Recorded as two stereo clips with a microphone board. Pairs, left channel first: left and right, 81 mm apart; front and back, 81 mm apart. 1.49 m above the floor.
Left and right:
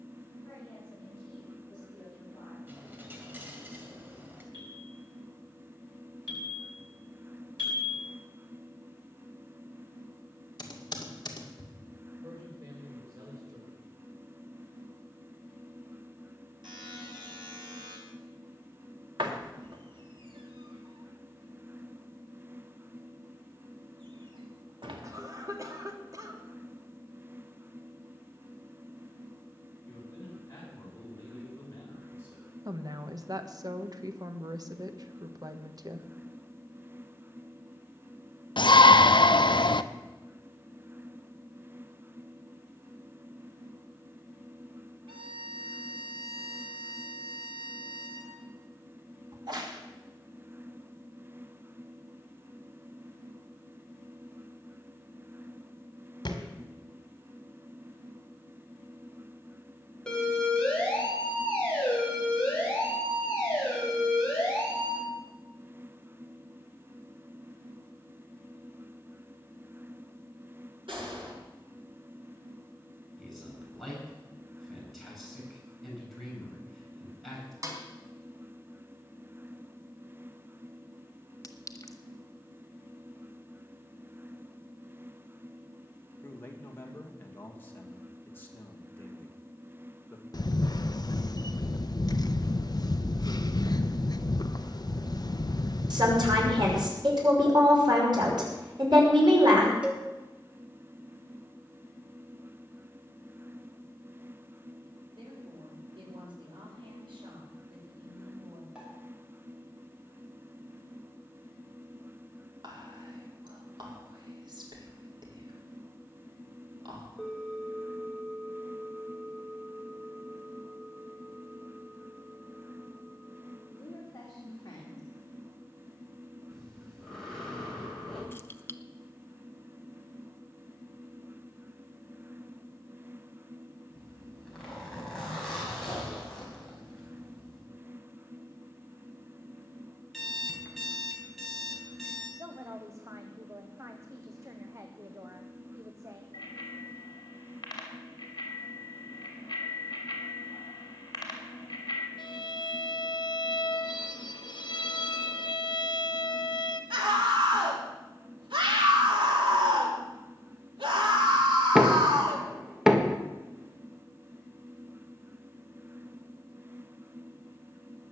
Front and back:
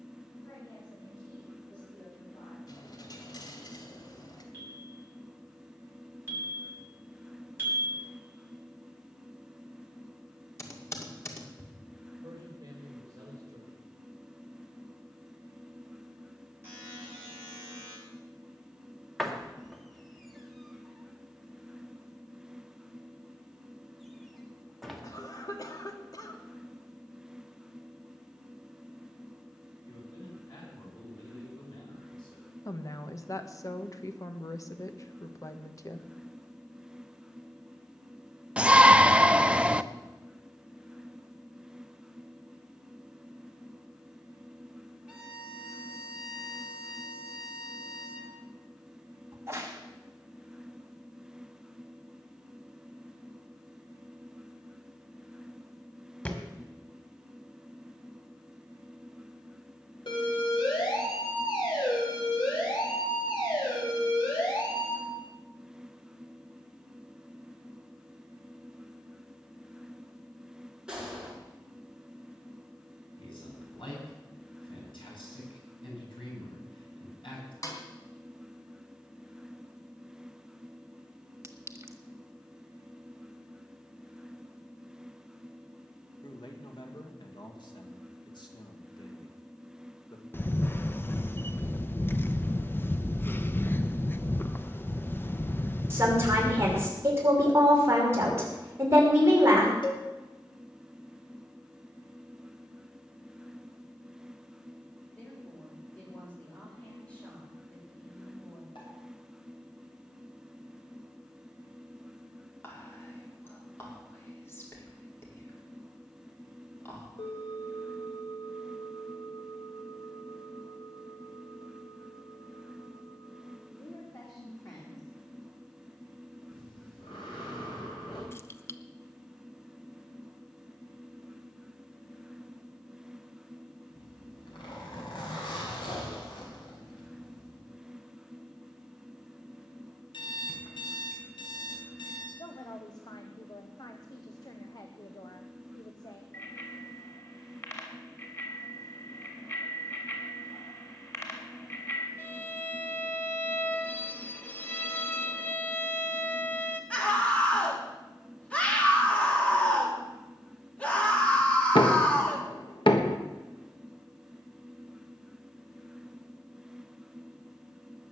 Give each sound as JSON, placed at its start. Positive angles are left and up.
{"t": 0.4, "sound": "a woman speaking", "azimuth_deg": 30, "distance_m": 7.5}
{"t": 2.7, "sound": "a dropped coin", "azimuth_deg": -25, "distance_m": 2.5}
{"t": 4.5, "sound": "a bell", "azimuth_deg": -120, "distance_m": 7.0}
{"t": 10.6, "sound": "typing on a keyboard", "azimuth_deg": 55, "distance_m": 2.0}
{"t": 12.2, "sound": "a man speaking", "azimuth_deg": -135, "distance_m": 5.0}
{"t": 16.6, "sound": "a buzzer", "azimuth_deg": -115, "distance_m": 6.5}
{"t": 19.2, "sound": "a door slam", "azimuth_deg": -90, "distance_m": 1.9}
{"t": 25.0, "sound": "a cough", "azimuth_deg": -40, "distance_m": 2.5}
{"t": 29.8, "sound": "a man speaking", "azimuth_deg": 30, "distance_m": 7.0}
{"t": 32.6, "sound": "a woman speaking", "azimuth_deg": -50, "distance_m": 1.3}
{"t": 38.6, "sound": "a shout", "azimuth_deg": 105, "distance_m": 0.7}
{"t": 45.1, "sound": "a violin", "azimuth_deg": -100, "distance_m": 8.0}
{"t": 49.3, "sound": "a crack", "azimuth_deg": -125, "distance_m": 2.0}
{"t": 56.2, "sound": "a thud", "azimuth_deg": 65, "distance_m": 2.5}
{"t": 60.1, "sound": "a siren", "azimuth_deg": 5, "distance_m": 4.0}
{"t": 70.9, "sound": "a gunshot", "azimuth_deg": -100, "distance_m": 8.5}
{"t": 73.2, "sound": "a man speaking", "azimuth_deg": 0, "distance_m": 8.0}
{"t": 77.6, "sound": "a snare drum", "azimuth_deg": -45, "distance_m": 3.5}
{"t": 81.4, "sound": "a clink", "azimuth_deg": 130, "distance_m": 1.2}
{"t": 86.2, "sound": "a man speaking", "azimuth_deg": 25, "distance_m": 2.0}
{"t": 90.3, "sound": "a camera shutter", "azimuth_deg": 60, "distance_m": 0.7}
{"t": 95.9, "sound": "a woman speaking", "azimuth_deg": -120, "distance_m": 5.5}
{"t": 99.8, "sound": "a cowbell", "azimuth_deg": -15, "distance_m": 2.5}
{"t": 105.1, "sound": "a woman speaking", "azimuth_deg": -80, "distance_m": 6.0}
{"t": 108.8, "sound": "a pop", "azimuth_deg": -10, "distance_m": 6.5}
{"t": 112.6, "sound": "whispering", "azimuth_deg": -60, "distance_m": 5.0}
{"t": 117.2, "sound": "a bell", "azimuth_deg": 10, "distance_m": 2.5}
{"t": 123.7, "sound": "a woman speaking", "azimuth_deg": 45, "distance_m": 3.0}
{"t": 126.5, "sound": "breathing", "azimuth_deg": 10, "distance_m": 7.5}
{"t": 128.3, "sound": "keys jangling", "azimuth_deg": 40, "distance_m": 0.5}
{"t": 133.9, "sound": "a zipper", "azimuth_deg": 10, "distance_m": 5.5}
{"t": 140.1, "sound": "an alarm clock", "azimuth_deg": 0, "distance_m": 4.5}
{"t": 142.4, "sound": "a woman speaking", "azimuth_deg": -35, "distance_m": 1.0}
{"t": 146.3, "sound": "a bicycle bell", "azimuth_deg": 55, "distance_m": 3.0}
{"t": 152.2, "sound": "a violin", "azimuth_deg": 65, "distance_m": 1.0}
{"t": 156.9, "sound": "a scream", "azimuth_deg": -75, "distance_m": 4.0}
{"t": 161.8, "sound": "knocking", "azimuth_deg": -10, "distance_m": 1.5}